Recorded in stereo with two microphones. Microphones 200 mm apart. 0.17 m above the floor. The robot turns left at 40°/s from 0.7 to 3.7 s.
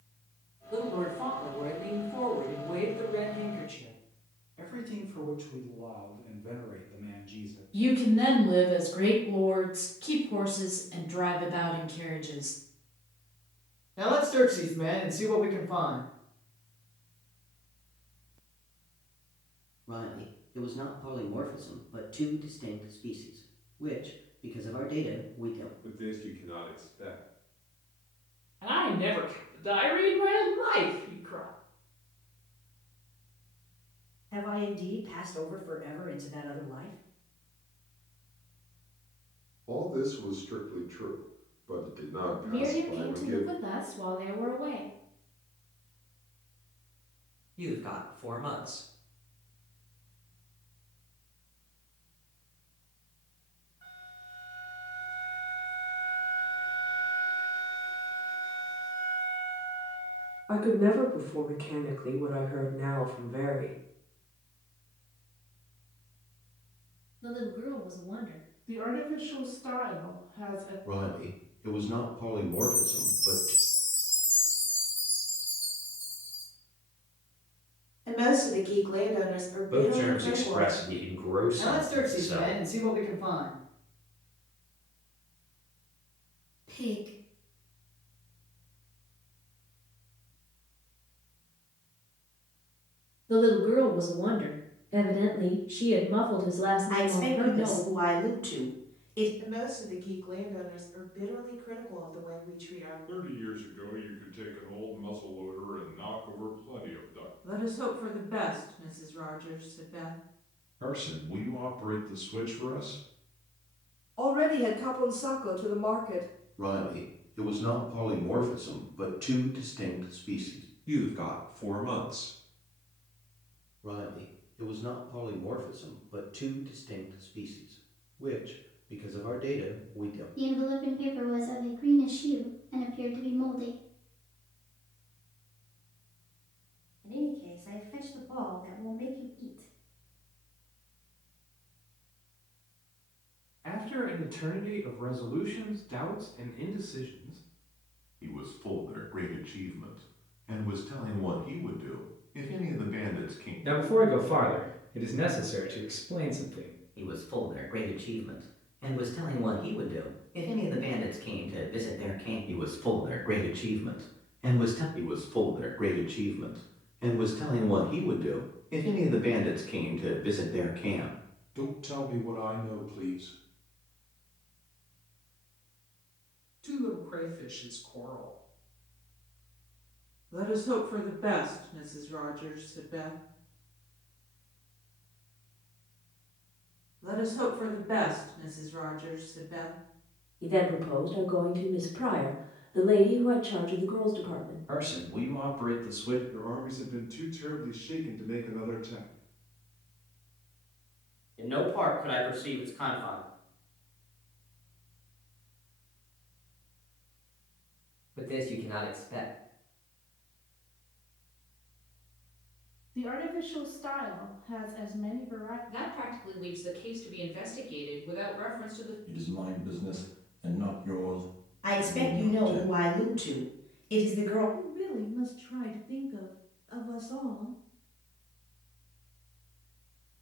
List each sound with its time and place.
0.7 s a woman speaking: 145° right, 1.4 m; by 4.0 s 95° left, 1.4 m
4.6 s a man speaking: 20° left (ahead or behind), 1.7 m
7.7 s a woman speaking: 30° left (ahead or behind), 1.9 m
14.0 s a man speaking: centre (ahead or behind), 1.0 m
19.9 s a man speaking: 25° left (ahead or behind), 1.1 m
25.8 s a man speaking: 45° left (ahead or behind), 1.4 m
28.6 s a woman speaking: 20° right (ahead or behind), 1.6 m
34.3 s a man speaking: 20° left (ahead or behind), 1.1 m
39.7 s a man speaking: 20° right (ahead or behind), 1.2 m
42.4 s a woman speaking: 35° right (ahead or behind), 1.3 m
47.6 s a man speaking: 5° right (ahead or behind), 1.0 m
53.8 s a flute: 15° left (ahead or behind), 1.9 m
60.5 s a woman speaking: 15° right (ahead or behind), 1.3 m
67.2 s a woman speaking: 55° left (ahead or behind), 1.9 m
68.7 s a woman speaking: 10° left (ahead or behind), 1.4 m
70.8 s a man speaking: 10° left (ahead or behind), 1.4 m
72.5 s a chime: 15° left (ahead or behind), 1.6 m
78.1 s a woman speaking: 30° left (ahead or behind), 1.1 m
79.7 s a man speaking: 15° right (ahead or behind), 1.0 m
81.6 s a man speaking: 35° left (ahead or behind), 1.4 m
86.7 s a woman speaking: 20° right (ahead or behind), 1.5 m
93.3 s a woman speaking: 35° left (ahead or behind), 1.6 m
96.9 s a woman speaking: 10° left (ahead or behind), 1.1 m
99.4 s a woman speaking: 35° left (ahead or behind), 1.9 m
103.1 s a man speaking: 10° left (ahead or behind), 1.1 m
107.4 s a woman speaking: 5° left (ahead or behind), 1.2 m
110.8 s a man speaking: 35° right (ahead or behind), 2.0 m
114.2 s a woman speaking: 20° left (ahead or behind), 1.3 m
116.6 s a man speaking: centre (ahead or behind), 1.7 m
120.9 s a man speaking: 25° left (ahead or behind), 1.6 m
123.8 s a man speaking: 15° right (ahead or behind), 1.1 m
130.4 s a woman speaking: 20° left (ahead or behind), 1.3 m
137.0 s a woman speaking: 10° right (ahead or behind), 1.2 m
143.6 s a man speaking: 20° left (ahead or behind), 1.3 m
148.2 s a man speaking: 10° right (ahead or behind), 1.0 m
153.6 s a man speaking: 35° right (ahead or behind), 1.2 m
157.0 s a man speaking: 10° left (ahead or behind), 1.3 m
162.5 s a man speaking: 5° left (ahead or behind), 1.4 m
164.9 s a man speaking: 5° right (ahead or behind), 1.5 m
171.6 s a woman speaking: centre (ahead or behind), 1.3 m
176.6 s a woman speaking: 5° left (ahead or behind), 1.5 m
180.3 s a woman speaking: 20° right (ahead or behind), 1.8 m
187.0 s a woman speaking: 20° right (ahead or behind), 1.1 m
190.4 s a woman speaking: 20° left (ahead or behind), 1.6 m
194.7 s a man speaking: 15° right (ahead or behind), 1.0 m
196.3 s a man speaking: 15° left (ahead or behind), 1.3 m
201.4 s a man speaking: centre (ahead or behind), 1.0 m
208.2 s a man speaking: 10° right (ahead or behind), 1.2 m
212.9 s a woman speaking: 5° left (ahead or behind), 1.0 m
215.7 s a woman speaking: 30° left (ahead or behind), 1.3 m
219.1 s a man speaking: 25° right (ahead or behind), 1.9 m
221.6 s a woman speaking: 35° left (ahead or behind), 1.4 m
224.5 s a woman speaking: 20° right (ahead or behind), 1.6 m